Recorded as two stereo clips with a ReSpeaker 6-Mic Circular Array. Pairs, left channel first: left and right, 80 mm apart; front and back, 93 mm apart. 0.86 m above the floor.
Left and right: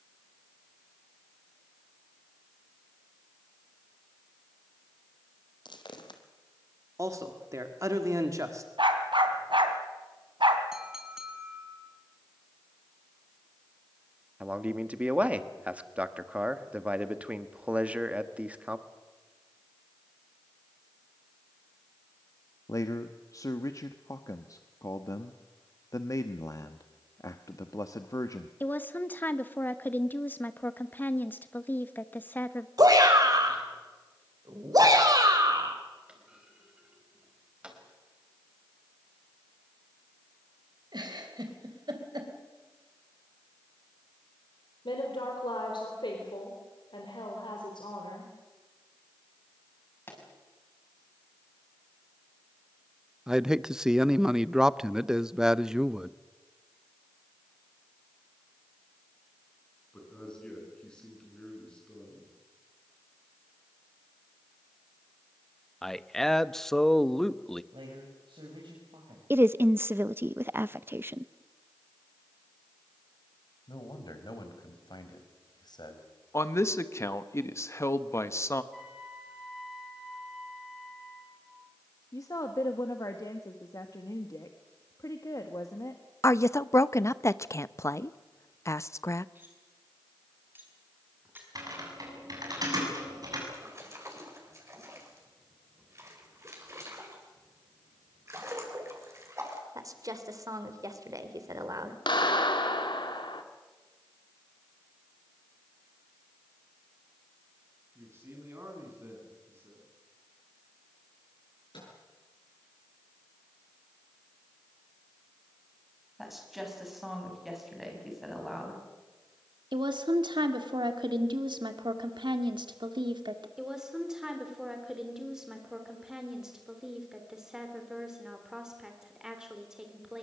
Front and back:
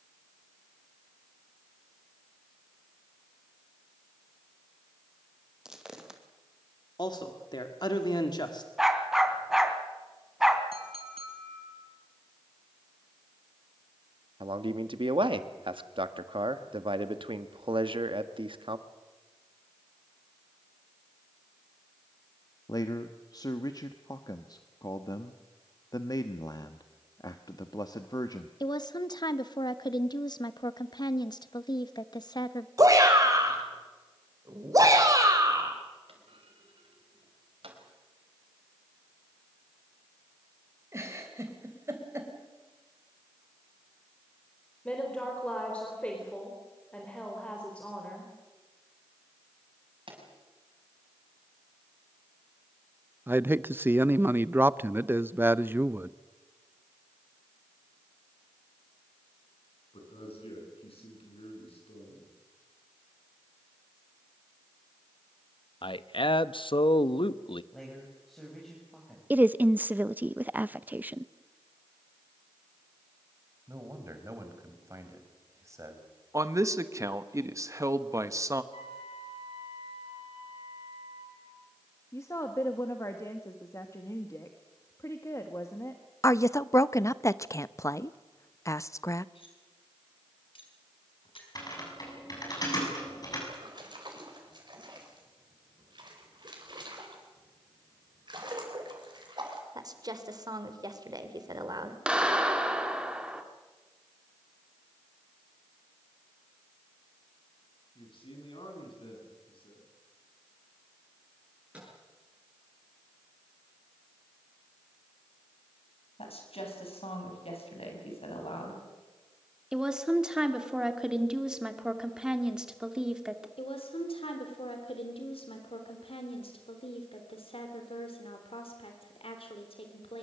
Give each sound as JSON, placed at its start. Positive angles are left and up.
{"t": 5.7, "sound": "footsteps", "azimuth_deg": 95, "distance_m": 2.0}
{"t": 7.0, "sound": "a man speaking", "azimuth_deg": -40, "distance_m": 1.9}
{"t": 8.8, "sound": "a dog barking", "azimuth_deg": -95, "distance_m": 2.5}
{"t": 10.7, "sound": "a clink", "azimuth_deg": -170, "distance_m": 5.5}
{"t": 14.4, "sound": "a man speaking", "azimuth_deg": -160, "distance_m": 1.4}
{"t": 22.7, "sound": "a man speaking", "azimuth_deg": 45, "distance_m": 1.0}
{"t": 28.6, "sound": "a woman speaking", "azimuth_deg": 30, "distance_m": 1.1}
{"t": 32.8, "sound": "a shout", "azimuth_deg": -130, "distance_m": 5.0}
{"t": 36.1, "sound": "a clunk", "azimuth_deg": -165, "distance_m": 4.5}
{"t": 40.9, "sound": "a giggle", "azimuth_deg": -120, "distance_m": 3.0}
{"t": 44.9, "sound": "a woman speaking", "azimuth_deg": 75, "distance_m": 4.0}
{"t": 50.1, "sound": "a pop", "azimuth_deg": 150, "distance_m": 6.5}
{"t": 53.3, "sound": "a man speaking", "azimuth_deg": -160, "distance_m": 0.5}
{"t": 59.9, "sound": "a man speaking", "azimuth_deg": 10, "distance_m": 9.5}
{"t": 65.8, "sound": "a man speaking", "azimuth_deg": 5, "distance_m": 0.8}
{"t": 67.7, "sound": "a man speaking", "azimuth_deg": -90, "distance_m": 5.5}
{"t": 69.3, "sound": "a woman speaking", "azimuth_deg": -125, "distance_m": 0.6}
{"t": 73.7, "sound": "a man speaking", "azimuth_deg": 120, "distance_m": 4.0}
{"t": 76.3, "sound": "a man speaking", "azimuth_deg": 130, "distance_m": 1.2}
{"t": 78.7, "sound": "a flute", "azimuth_deg": 0, "distance_m": 6.5}
{"t": 82.1, "sound": "a woman speaking", "azimuth_deg": 55, "distance_m": 1.5}
{"t": 86.2, "sound": "a woman speaking", "azimuth_deg": 50, "distance_m": 0.7}
{"t": 89.3, "sound": "cutlery clinking", "azimuth_deg": -25, "distance_m": 5.0}
{"t": 91.5, "sound": "typing on a keyboard", "azimuth_deg": -50, "distance_m": 7.5}
{"t": 93.5, "sound": "a splash", "azimuth_deg": -145, "distance_m": 4.5}
{"t": 99.8, "sound": "a woman speaking", "azimuth_deg": -135, "distance_m": 2.5}
{"t": 102.1, "sound": "a clap", "azimuth_deg": 100, "distance_m": 2.0}
{"t": 108.0, "sound": "a man speaking", "azimuth_deg": -30, "distance_m": 8.0}
{"t": 111.7, "sound": "a microwave", "azimuth_deg": 105, "distance_m": 9.5}
{"t": 116.2, "sound": "a woman speaking", "azimuth_deg": 0, "distance_m": 7.0}
{"t": 119.7, "sound": "a woman speaking", "azimuth_deg": -100, "distance_m": 2.0}
{"t": 123.6, "sound": "a woman speaking", "azimuth_deg": -5, "distance_m": 3.5}